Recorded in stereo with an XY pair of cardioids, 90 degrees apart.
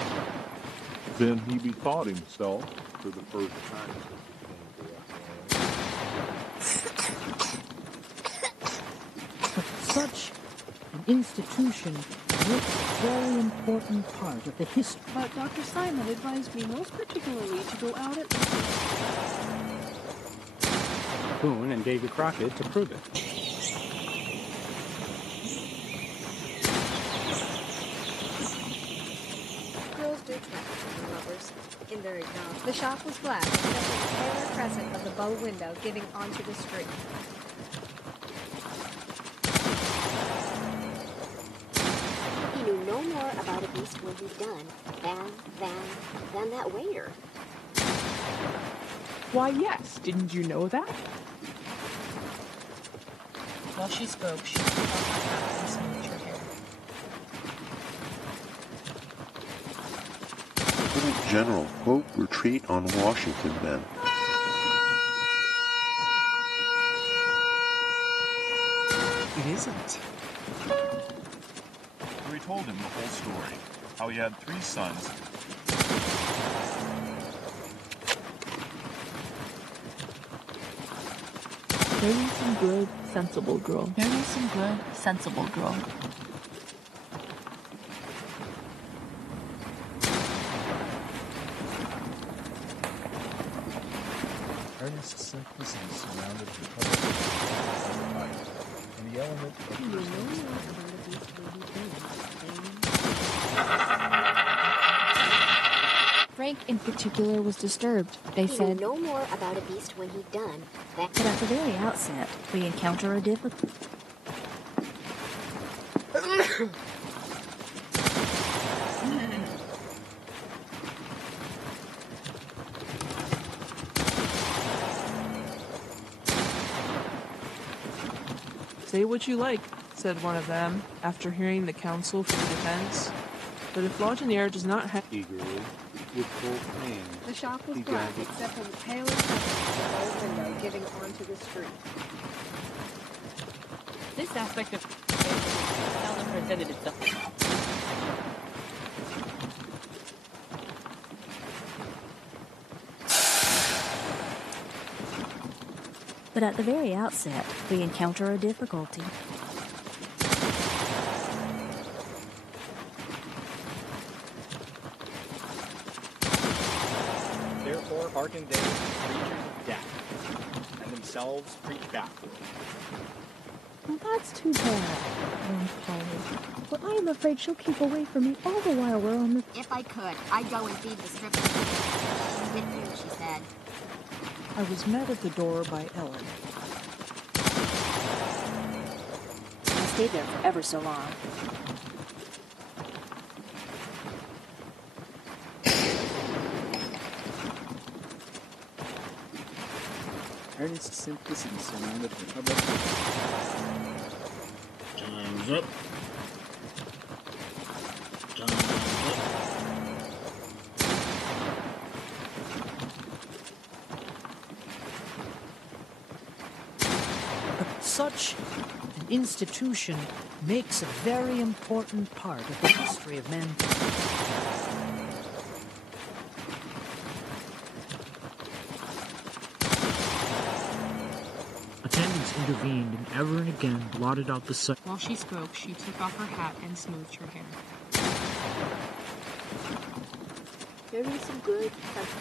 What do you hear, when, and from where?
1.2 s a man speaking: straight ahead; by 6.5 s 45° right
6.6 s a cough: 25° right
9.6 s a man speaking: 15° left
15.1 s a woman speaking: 10° left
21.4 s a man speaking: 45° left
23.1 s a bird: 60° right
29.9 s a woman speaking: 5° right
32.6 s a woman speaking: 10° left
42.5 s a woman speaking: 10° right
49.3 s a woman speaking: 45° left
53.8 s a woman speaking: 10° left
60.9 s a man speaking: 20° left
64.0 s a siren: 40° left
69.4 s a man speaking: 15° right
70.7 s a piano: 65° right
72.2 s a man speaking: 30° right
77.9 s tape being pulled: 55° right
82.0 s a woman speaking: 55° right
84.0 s a woman speaking: 50° right
88.5 s footsteps: 65° right
94.8 s a man speaking: 45° left
99.8 s a woman speaking: 70° left
103.6 s a dropped coin: 20° left
106.4 s a woman speaking: straight ahead
108.5 s a woman speaking: 10° right
111.2 s a woman speaking: 15° right
113.6 s footsteps: straight ahead
116.1 s a sneeze: 30° right
119.0 s laughter: 55° right
122.6 s a cupboard door: 35° left
128.9 s a woman speaking: 15° left
135.1 s a man speaking: 15° right
137.2 s a woman speaking: 20° left
144.2 s a man speaking: 20° left
147.0 s a guitar: 5° right
153.1 s a hiss: 15° left
156.3 s a woman speaking: 40° left
167.6 s a man speaking: 25° right
173.9 s a woman speaking: 25° right
179.5 s a woman speaking: 30° right
184.6 s a woman speaking: 30° left
189.8 s a woman speaking: 40° right
195.6 s a gunshot: 55° left
200.6 s a man speaking: 5° left
205.0 s a man speaking: 55° left
217.6 s a man speaking: 25° left
222.6 s a guitar: 65° left
231.8 s a man speaking: 35° right
234.8 s a woman speaking: 5° right
240.9 s a woman speaking: straight ahead